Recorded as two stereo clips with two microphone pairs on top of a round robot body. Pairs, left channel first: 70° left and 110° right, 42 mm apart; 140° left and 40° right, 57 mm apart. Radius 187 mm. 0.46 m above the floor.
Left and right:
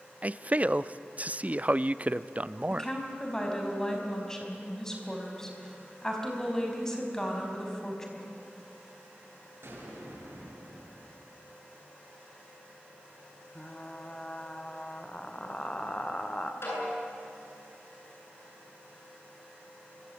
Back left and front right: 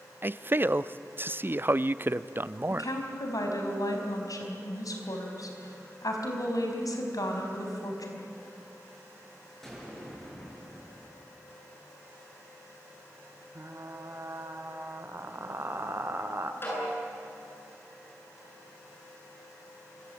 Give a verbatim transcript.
I fail to see how you could have done more. The Count provided a light luncheon in his quarters after the ladies had gone over the fortune.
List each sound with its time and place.
0.2 s a man speaking: 70° right, 0.8 m
2.7 s a woman speaking: 150° left, 5 m
9.6 s an explosion: 130° right, 7 m
13.6 s frying: 5° left, 1.7 m
16.6 s a snare drum: 95° left, 9 m